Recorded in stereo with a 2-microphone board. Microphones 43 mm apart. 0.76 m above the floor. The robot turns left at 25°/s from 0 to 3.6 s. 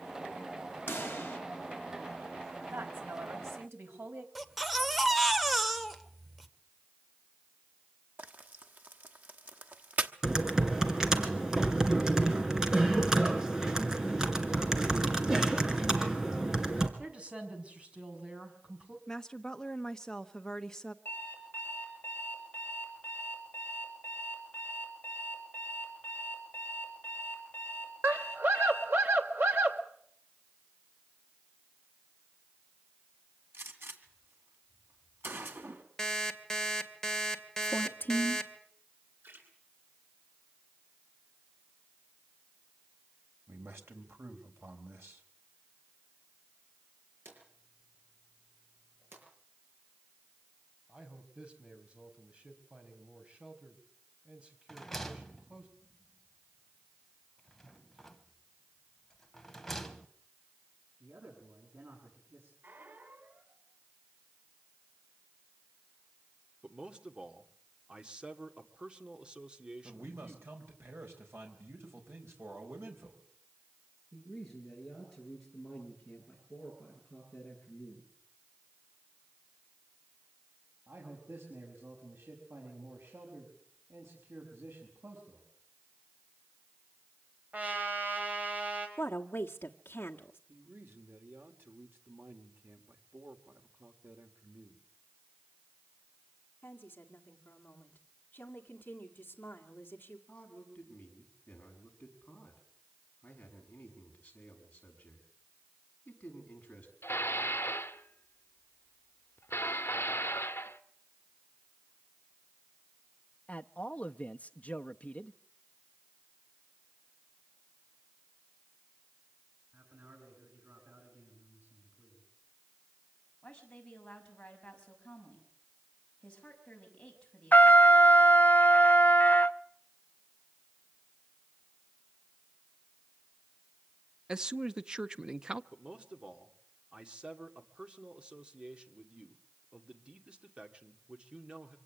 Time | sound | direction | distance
0.9 | a pop | 60° left (ahead or behind) | 1.9 m
2.7 | a woman speaking | 65° right (ahead or behind) | 5 m
4.3 | a baby crying | centre (ahead or behind) | 1.4 m
8.2 | frying | 40° right (ahead or behind) | 1.2 m
10.2 | typing on a keyboard | 15° right (ahead or behind) | 2.5 m
17.0 | a woman speaking | 30° right (ahead or behind) | 5 m
19.1 | a woman speaking | 10° left (ahead or behind) | 1.1 m
21.1 | an alarm clock | 50° left (ahead or behind) | 8 m
28.0 | a scream | 70° right (ahead or behind) | 3.5 m
33.5 | a gunshot | 70° right (ahead or behind) | 2.5 m
36.0 | an alarm clock | 10° left (ahead or behind) | 1.9 m
37.6 | a woman speaking | 45° left (ahead or behind) | 1.4 m
39.2 | a splash | 65° right (ahead or behind) | 8 m
43.5 | a man speaking | 75° right (ahead or behind) | 3.5 m
47.2 | a drawer | 70° right (ahead or behind) | 7 m
50.9 | a man speaking | 25° right (ahead or behind) | 4 m
54.7 | a rattle | 5° left (ahead or behind) | 1.5 m
61.0 | a man speaking | 75° right (ahead or behind) | 6.5 m
62.6 | a squeak | 60° right (ahead or behind) | 5.5 m
66.6 | a man speaking | 25° right (ahead or behind) | 1.7 m
69.8 | a man speaking | 75° right (ahead or behind) | 4.5 m
74.1 | a man speaking | 10° left (ahead or behind) | 10 m
80.9 | a man speaking | 80° right | 5 m
87.5 | a trumpet | 45° right (ahead or behind) | 4.5 m
89.0 | a woman speaking | 60° left (ahead or behind) | 1.1 m
90.5 | a man speaking | 60° right (ahead or behind) | 2.5 m
96.6 | a woman speaking | 45° left (ahead or behind) | 2 m
100.3 | a man speaking | 30° left (ahead or behind) | 6.5 m
107.0 | dishes clattering | 80° left | 0.9 m
113.5 | a man speaking | 35° left (ahead or behind) | 0.5 m
119.7 | a man speaking | 60° right (ahead or behind) | 8.5 m
123.4 | a woman speaking | 20° left (ahead or behind) | 6 m
127.5 | a trumpet | 45° left (ahead or behind) | 0.6 m
134.3 | a man speaking | 20° right (ahead or behind) | 0.5 m
135.7 | a man speaking | 25° right (ahead or behind) | 2 m